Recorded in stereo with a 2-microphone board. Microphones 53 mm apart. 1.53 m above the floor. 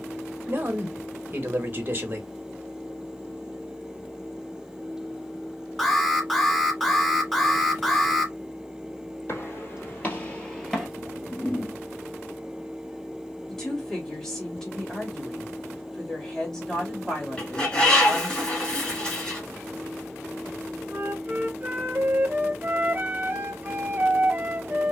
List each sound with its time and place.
0.5 s a man speaking: 35° right (ahead or behind), 1.3 m
5.8 s an alarm: 5° left (ahead or behind), 1.7 m
9.3 s footsteps: 45° left (ahead or behind), 2.5 m; by 10.9 s centre (ahead or behind), 1.6 m
11.0 s a whoosh: 10° left (ahead or behind), 2 m
13.5 s a woman speaking: 10° left (ahead or behind), 3 m
17.4 s a bird: 15° left (ahead or behind), 3 m
20.9 s a flute: 35° right (ahead or behind), 0.7 m